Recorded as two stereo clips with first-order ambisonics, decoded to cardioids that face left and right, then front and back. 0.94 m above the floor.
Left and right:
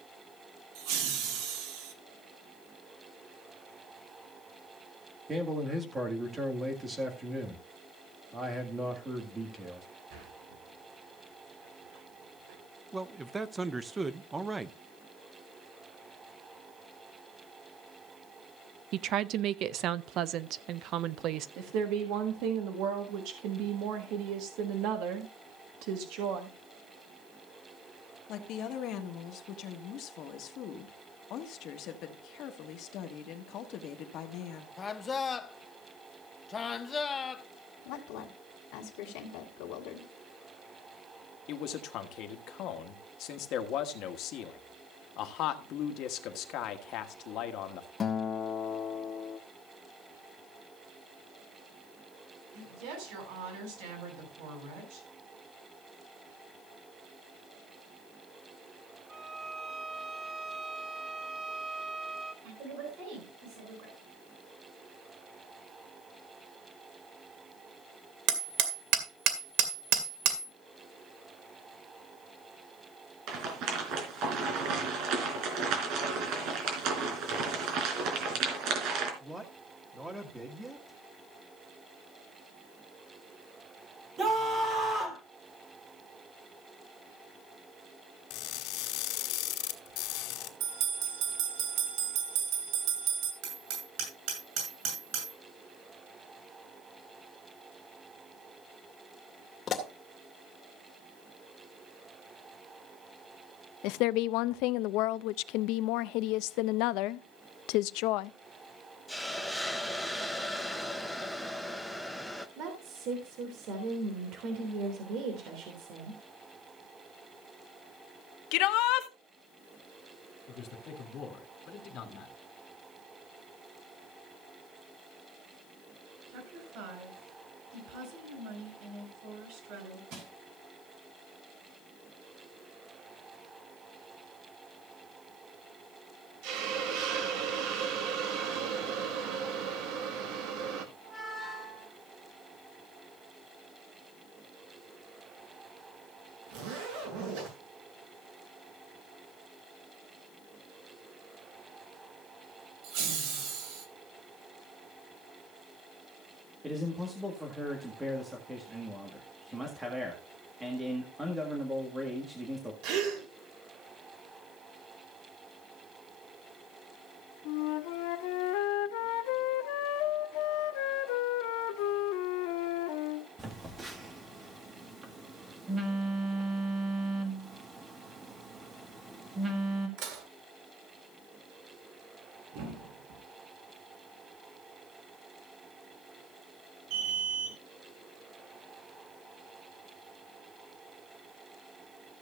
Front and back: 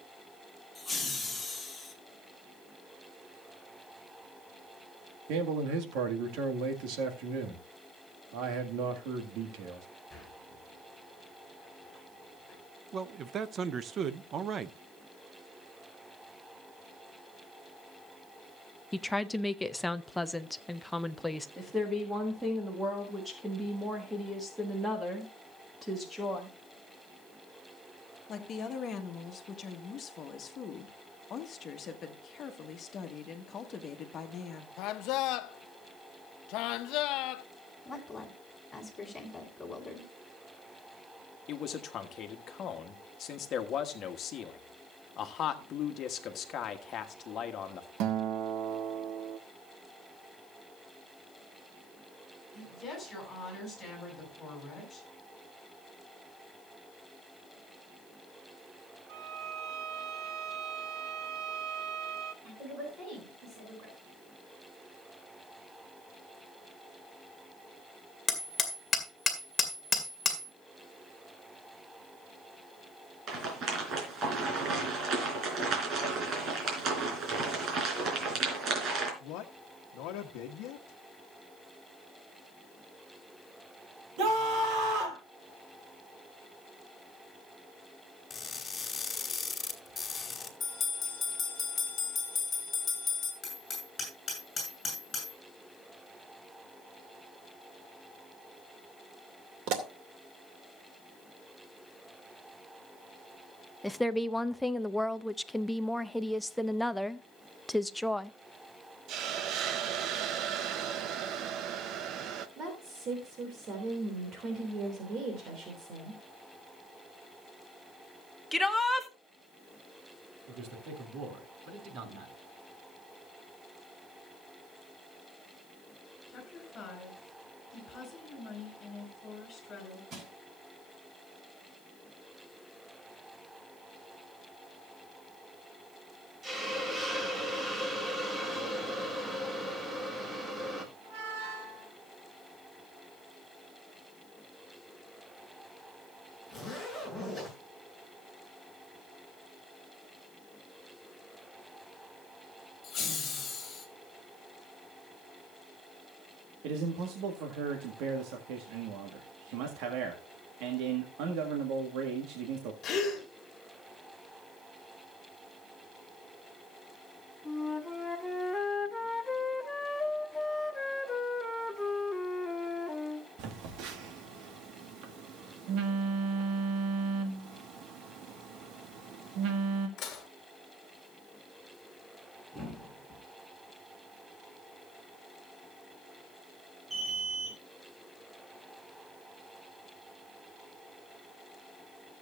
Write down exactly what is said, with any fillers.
Campbell and his party returned late this afternoon. I had not heard details. Well, if that's understood, all right. He tried to make it sound pleasant and commonplace. If there be one thing in the world which can be more hideous than another, 'tis joy. Like the other animals which are useful as food, oysters have been carefully studied and cultivated by man. Time's up! Time's up! What blood? Asked Grushenka, bewildered. It was a truncated cone, since there was no ceiling. A hot blue disk of sky cast light on the... Yes, Your Honor, stammered the poor wretch. I thought it was fitting, he said regretfully. What? Not a bed yet? If there be one thing in the world which can be more hideous than another, 'tis joy. About six or seven and twenty years of age, I should say. Get off! It was the thick of war, but it did not matter. Chapter five. Deposit your money in a forest relic. It is impossible for her to bear the suffocation any longer. She must have air. And in ungovernable rage, she begins to...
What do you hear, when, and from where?
0.8 s laughter: 85° right, 2.5 m
5.3 s a man speaking: 165° right, 2 m
10.1 s a sliding door: 80° right, 8 m
12.9 s a man speaking: 160° right, 0.6 m
18.9 s a woman speaking: 85° right, 0.5 m
21.6 s a woman speaking: 95° right, 1.7 m
28.3 s a woman speaking: 55° left, 1.4 m
34.8 s a man speaking: 25° left, 0.7 m
37.9 s a woman speaking: 75° left, 2 m
41.5 s a man speaking: 55° left, 1.4 m
48.0 s a guitar: 160° left, 1.3 m
52.5 s a woman speaking: 80° right, 7.5 m
59.1 s a violin: 165° right, 1.3 m
62.4 s a woman speaking: 120° right, 8.5 m
68.3 s hammering: 75° right, 2 m
73.3 s a rattle: 125° right, 3.5 m
79.2 s a man speaking: 10° right, 1.2 m
84.2 s a scream: 150° right, 6 m
88.3 s crushing: 75° left, 2.5 m
90.6 s a bell: 70° right, 2.5 m
93.4 s hammering: 70° right, 7.5 m
99.7 s a pop: 155° left, 2.5 m
103.8 s a woman speaking: 90° left, 0.5 m
109.1 s a hiss: straight behind, 0.8 m
112.6 s a woman speaking: 125° right, 3 m
118.5 s a shout: 90° left, 1.4 m
120.5 s a man speaking: 145° left, 3 m
126.3 s a woman speaking: 60° right, 5 m
130.1 s crushing: 125° right, 5 m
136.4 s a hiss: 105° right, 1.7 m
140.9 s a squeak: straight behind, 5.5 m
146.5 s a zipper: 95° right, 7 m
152.8 s laughter: 65° right, 4.5 m
156.6 s a man speaking: 170° right, 1.7 m
162.8 s a gasp: 60° right, 2.5 m
167.4 s a flute: 85° left, 0.9 m
173.4 s a phone buzzing: 160° right, 1.9 m
180.0 s dishes clattering: 55° right, 2.5 m
182.5 s a thud: 95° right, 5.5 m
186.9 s an alarm: 100° right, 3.5 m